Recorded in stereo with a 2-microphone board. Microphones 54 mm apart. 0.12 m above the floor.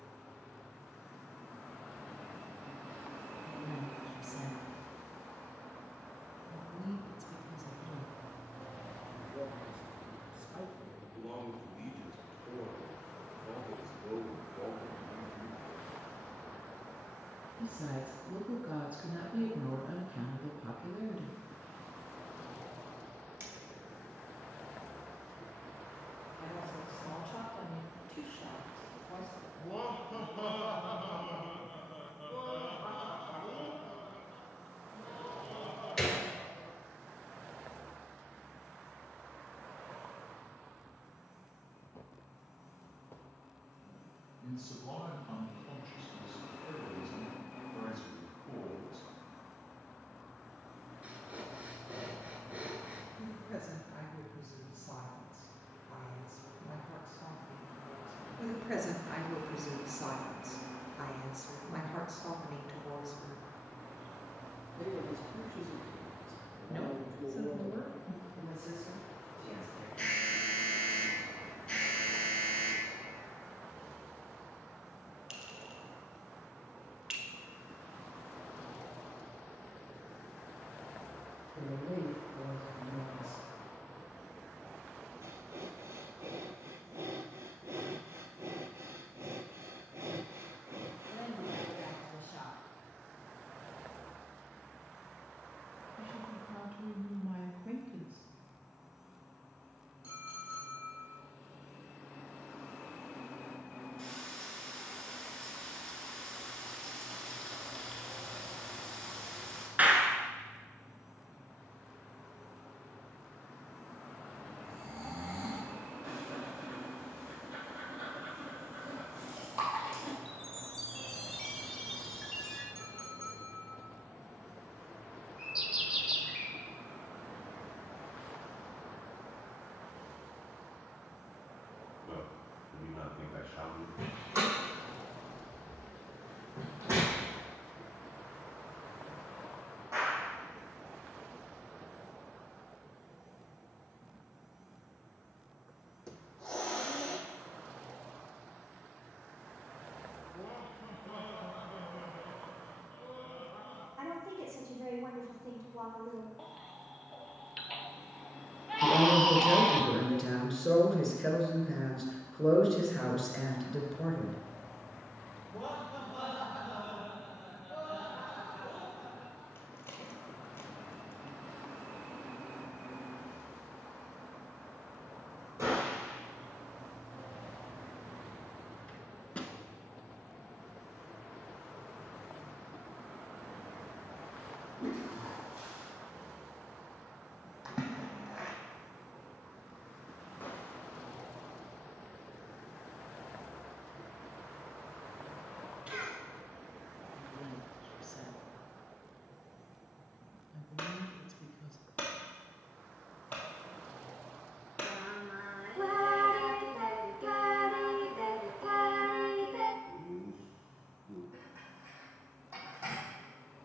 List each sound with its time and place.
3.5 s a woman speaking: 5° right (ahead or behind), 1.6 m
9.1 s a man speaking: 20° right (ahead or behind), 1.3 m
11.0 s a man speaking: 15° right (ahead or behind), 2 m
17.6 s a woman speaking: 30° right (ahead or behind), 1.5 m
23.4 s a dropped coin: 45° right (ahead or behind), 2.5 m
26.4 s a woman speaking: 20° left (ahead or behind), 3 m
29.6 s laughter: 10° left (ahead or behind), 1.2 m
36.0 s a gunshot: 5° left (ahead or behind), 1.7 m
41.8 s footsteps: 55° left (ahead or behind), 0.6 m; by 44.2 s 45° left (ahead or behind), 2 m
44.4 s a man speaking: 20° left (ahead or behind), 2.5 m
51.0 s breathing: 30° right (ahead or behind), 1.1 m
53.2 s a woman speaking: 30° left (ahead or behind), 2.5 m
58.4 s a woman speaking: centre (ahead or behind), 1.7 m
64.8 s a man speaking: 60° right (ahead or behind), 3.5 m
66.7 s a woman speaking: 10° left (ahead or behind), 1.9 m
68.4 s a man speaking: 50° right (ahead or behind), 3.5 m
70.0 s an alarm: 20° left (ahead or behind), 1.5 m
75.3 s a clink: 15° right (ahead or behind), 1.0 m
81.5 s a man speaking: 55° right (ahead or behind), 3.5 m
85.2 s breathing: 60° right (ahead or behind), 0.6 m
91.1 s a woman speaking: 35° left (ahead or behind), 1.9 m
96.0 s a woman speaking: 30° right (ahead or behind), 1.9 m
100.0 s a clink: 35° right (ahead or behind), 4 m
104.0 s frying: 10° left (ahead or behind), 1.6 m
109.8 s a clap: 30° right (ahead or behind), 1.0 m
114.7 s snoring: 60° right (ahead or behind), 2.5 m
116.0 s breathing: 50° right (ahead or behind), 3.5 m
120.2 s a chime: 10° left (ahead or behind), 0.9 m
122.8 s a clink: 60° right (ahead or behind), 1.6 m
125.4 s a bird: 20° right (ahead or behind), 1.0 m
132.1 s a man speaking: 45° right (ahead or behind), 4 m
134.0 s a door slam: 60° right (ahead or behind), 3.5 m
139.9 s a clap: 65° right (ahead or behind), 3 m
146.1 s a hiss: 15° left (ahead or behind), 1.2 m
150.3 s laughter: 35° left (ahead or behind), 1.4 m
154.0 s a woman speaking: 65° right (ahead or behind), 3.5 m
156.4 s a baby crying: centre (ahead or behind), 0.8 m
158.8 s a woman speaking: 5° left (ahead or behind), 2 m
165.5 s laughter: 5° left (ahead or behind), 3 m
169.6 s a rattle: 50° left (ahead or behind), 1.0 m
175.6 s a gunshot: 65° right (ahead or behind), 3.5 m
178.9 s a microwave: 25° left (ahead or behind), 0.9 m
184.8 s a toilet flushing: 35° right (ahead or behind), 4 m
187.7 s a splash: 15° right (ahead or behind), 2.0 m
190.4 s a gunshot: 35° left (ahead or behind), 1.0 m
195.9 s a cough: 25° right (ahead or behind), 1.1 m
197.2 s a woman speaking: 10° left (ahead or behind), 1.1 m
200.8 s a clunk: 30° left (ahead or behind), 2.5 m
204.8 s singing: 25° right (ahead or behind), 0.5 m
209.8 s laughter: 20° right (ahead or behind), 1.3 m
211.3 s dishes clattering: 45° right (ahead or behind), 4 m